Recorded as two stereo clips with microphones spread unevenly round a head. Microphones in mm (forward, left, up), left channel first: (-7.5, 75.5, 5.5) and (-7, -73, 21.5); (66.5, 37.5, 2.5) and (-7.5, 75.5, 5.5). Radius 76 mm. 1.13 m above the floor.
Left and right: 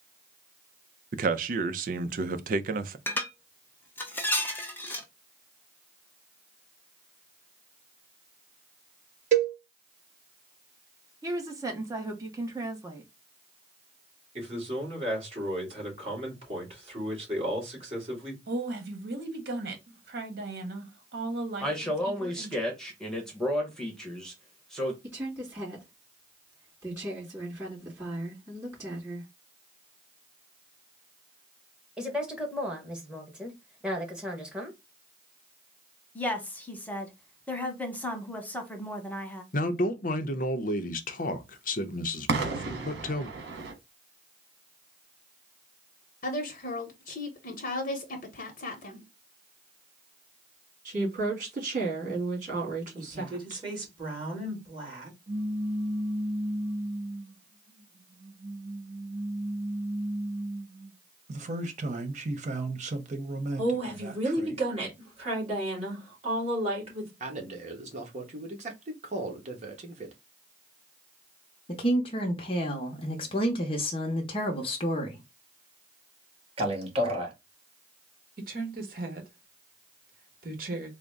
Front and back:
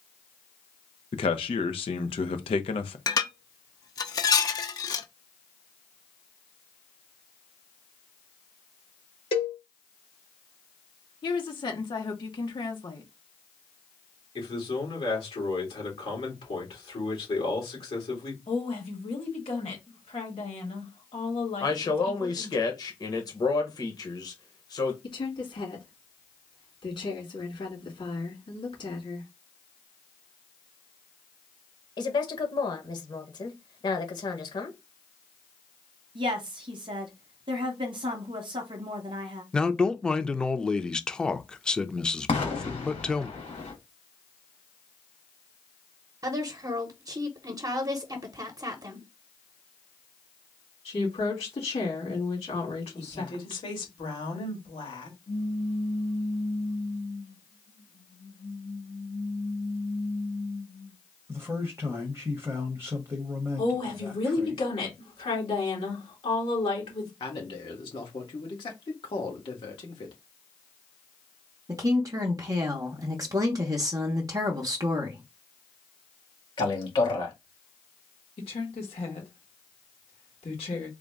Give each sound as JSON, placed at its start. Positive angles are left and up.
{"t": 1.1, "sound": "a man speaking", "azimuth_deg": -55, "distance_m": 0.5}
{"t": 3.1, "sound": "dishes clattering", "azimuth_deg": 10, "distance_m": 0.6}
{"t": 9.3, "sound": "a cowbell", "azimuth_deg": -45, "distance_m": 1.4}
{"t": 11.2, "sound": "a woman speaking", "azimuth_deg": -20, "distance_m": 0.9}
{"t": 14.3, "sound": "a man speaking", "azimuth_deg": -35, "distance_m": 2.0}
{"t": 18.5, "sound": "a woman speaking", "azimuth_deg": -65, "distance_m": 1.3}
{"t": 21.6, "sound": "a man speaking", "azimuth_deg": 5, "distance_m": 1.1}
{"t": 25.0, "sound": "a woman speaking", "azimuth_deg": -15, "distance_m": 2.5}
{"t": 32.0, "sound": "a woman speaking", "azimuth_deg": -5, "distance_m": 1.2}
{"t": 36.1, "sound": "a woman speaking", "azimuth_deg": 165, "distance_m": 1.0}
{"t": 39.5, "sound": "a man speaking", "azimuth_deg": 55, "distance_m": 0.6}
{"t": 42.3, "sound": "an explosion", "azimuth_deg": -75, "distance_m": 1.3}
{"t": 46.2, "sound": "a woman speaking", "azimuth_deg": 110, "distance_m": 0.9}
{"t": 50.9, "sound": "a woman speaking", "azimuth_deg": -50, "distance_m": 2.5}
{"t": 53.0, "sound": "a woman speaking", "azimuth_deg": -30, "distance_m": 2.0}
{"t": 55.3, "sound": "a pop", "azimuth_deg": -45, "distance_m": 1.4}
{"t": 61.3, "sound": "a man speaking", "azimuth_deg": -130, "distance_m": 0.8}
{"t": 63.6, "sound": "a woman speaking", "azimuth_deg": -35, "distance_m": 2.0}
{"t": 67.2, "sound": "a man speaking", "azimuth_deg": -45, "distance_m": 1.2}
{"t": 71.7, "sound": "a woman speaking", "azimuth_deg": 120, "distance_m": 0.8}
{"t": 76.6, "sound": "a man speaking", "azimuth_deg": -40, "distance_m": 1.3}
{"t": 78.4, "sound": "a woman speaking", "azimuth_deg": -55, "distance_m": 1.2}